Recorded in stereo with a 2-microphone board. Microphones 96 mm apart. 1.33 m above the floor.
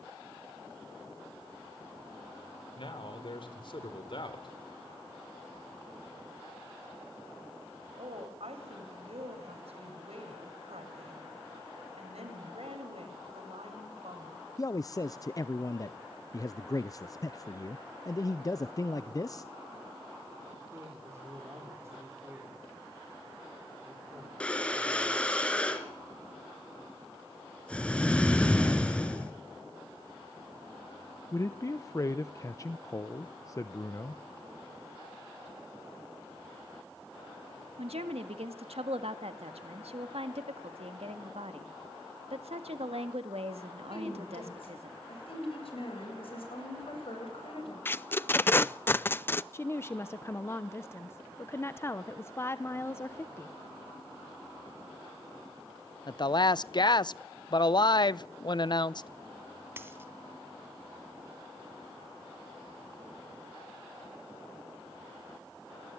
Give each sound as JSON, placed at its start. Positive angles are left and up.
{"t": 2.8, "sound": "a man speaking", "side_deg": 55, "distance_m": 3.5}
{"t": 8.0, "sound": "a woman speaking", "side_deg": -85, "distance_m": 6.0}
{"t": 14.6, "sound": "a man speaking", "side_deg": 35, "distance_m": 0.5}
{"t": 20.6, "sound": "a man speaking", "side_deg": -25, "distance_m": 4.0}
{"t": 24.4, "sound": "breathing", "side_deg": 15, "distance_m": 3.0}
{"t": 31.3, "sound": "a man speaking", "side_deg": 35, "distance_m": 0.7}
{"t": 37.8, "sound": "a woman speaking", "side_deg": -80, "distance_m": 1.8}
{"t": 43.9, "sound": "a woman speaking", "side_deg": 65, "distance_m": 8.0}
{"t": 47.9, "sound": "tape being pulled", "side_deg": 20, "distance_m": 0.5}
{"t": 49.5, "sound": "a woman speaking", "side_deg": 25, "distance_m": 0.8}
{"t": 56.1, "sound": "a woman speaking", "side_deg": 45, "distance_m": 0.6}
{"t": 59.8, "sound": "a dropped coin", "side_deg": -25, "distance_m": 2.0}